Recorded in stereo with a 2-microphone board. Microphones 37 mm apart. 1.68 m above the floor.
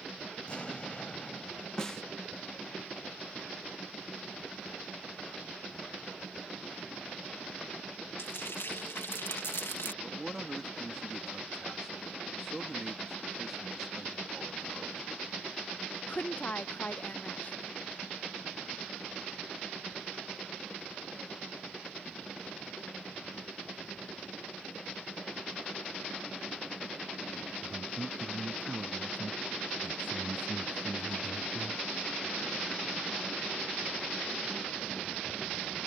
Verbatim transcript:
What on earth brings you to Castle? So the neighbors of Christmas hunting all about. Couldn't I? Cried Anne rashly.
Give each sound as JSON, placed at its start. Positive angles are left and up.
{"t": 0.5, "sound": "an explosion", "side_deg": 30}
{"t": 1.8, "sound": "a snare drum", "side_deg": 20}
{"t": 8.2, "sound": "frying", "side_deg": 80}
{"t": 10.0, "sound": "a man speaking", "side_deg": -10}
{"t": 16.1, "sound": "a woman speaking", "side_deg": 40}
{"t": 27.6, "sound": "a man speaking", "side_deg": -60}